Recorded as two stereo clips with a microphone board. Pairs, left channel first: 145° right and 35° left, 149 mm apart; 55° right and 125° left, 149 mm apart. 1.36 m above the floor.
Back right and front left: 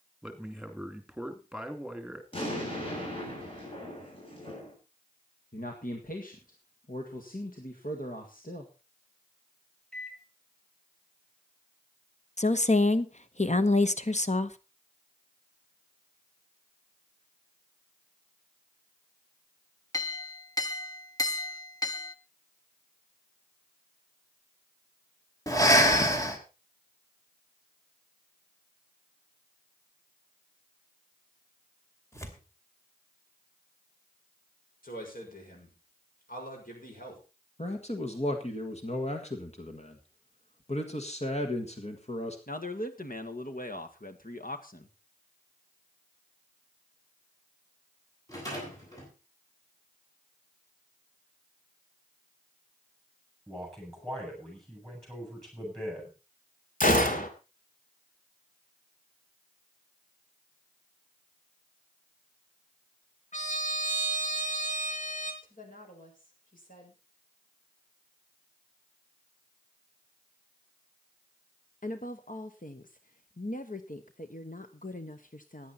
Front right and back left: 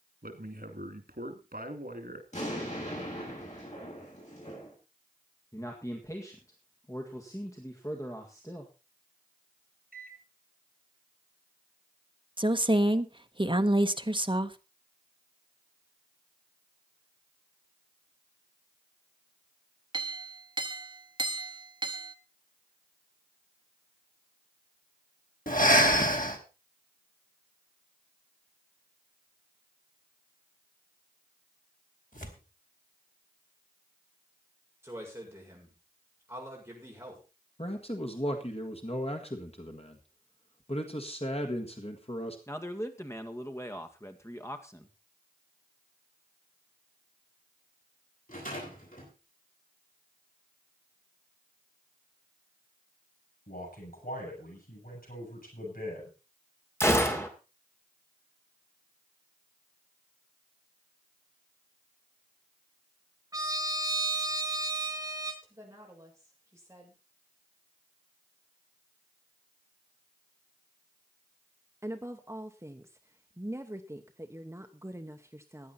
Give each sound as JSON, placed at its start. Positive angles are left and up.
{"t": 0.2, "sound": "a man speaking", "azimuth_deg": 125, "distance_m": 2.5}
{"t": 2.3, "sound": "an explosion", "azimuth_deg": -95, "distance_m": 8.0}
{"t": 5.5, "sound": "a man speaking", "azimuth_deg": -125, "distance_m": 1.9}
{"t": 9.9, "sound": "a microwave", "azimuth_deg": 130, "distance_m": 1.2}
{"t": 12.4, "sound": "a woman speaking", "azimuth_deg": 180, "distance_m": 1.0}
{"t": 19.9, "sound": "a clink", "azimuth_deg": 165, "distance_m": 0.9}
{"t": 25.5, "sound": "breathing", "azimuth_deg": -80, "distance_m": 2.5}
{"t": 32.1, "sound": "tearing paper", "azimuth_deg": -75, "distance_m": 2.5}
{"t": 34.8, "sound": "a man speaking", "azimuth_deg": -160, "distance_m": 6.5}
{"t": 37.6, "sound": "a man speaking", "azimuth_deg": -105, "distance_m": 1.6}
{"t": 42.5, "sound": "a man speaking", "azimuth_deg": -130, "distance_m": 1.7}
{"t": 48.3, "sound": "a rattle", "azimuth_deg": -80, "distance_m": 8.0}
{"t": 53.5, "sound": "a man speaking", "azimuth_deg": -60, "distance_m": 8.5}
{"t": 56.8, "sound": "a gunshot", "azimuth_deg": -130, "distance_m": 2.0}
{"t": 63.3, "sound": "a trumpet", "azimuth_deg": -170, "distance_m": 3.0}
{"t": 65.4, "sound": "a woman speaking", "azimuth_deg": -165, "distance_m": 7.0}
{"t": 71.8, "sound": "a woman speaking", "azimuth_deg": -165, "distance_m": 0.9}